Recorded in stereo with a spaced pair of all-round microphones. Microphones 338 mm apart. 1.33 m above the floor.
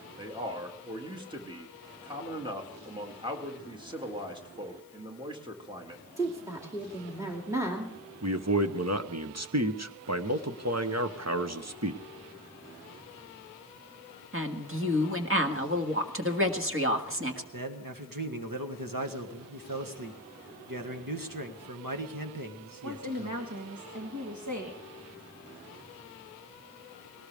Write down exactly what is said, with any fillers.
They are, or used to be, common enough among outwardly civilized folk in the moister climate. Since that he had been a married man, we avoid monotony in speech by multiplying our powers of speech. And you and Anna will walk to the registry office next. Then, after dreaming a little with his eyes open, he fell asleep, gathering new strength for mighty campaigns. Once in the mountains, and he will say,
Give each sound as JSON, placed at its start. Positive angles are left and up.
{"t": 0.2, "sound": "a man speaking", "side_deg": -15, "distance_m": 2.0}
{"t": 6.2, "sound": "a woman speaking", "side_deg": -10, "distance_m": 2.5}
{"t": 8.2, "sound": "a man speaking", "side_deg": -50, "distance_m": 1.0}
{"t": 14.3, "sound": "a woman speaking", "side_deg": -40, "distance_m": 1.7}
{"t": 17.5, "sound": "a man speaking", "side_deg": -75, "distance_m": 1.7}
{"t": 22.8, "sound": "a woman speaking", "side_deg": -55, "distance_m": 1.5}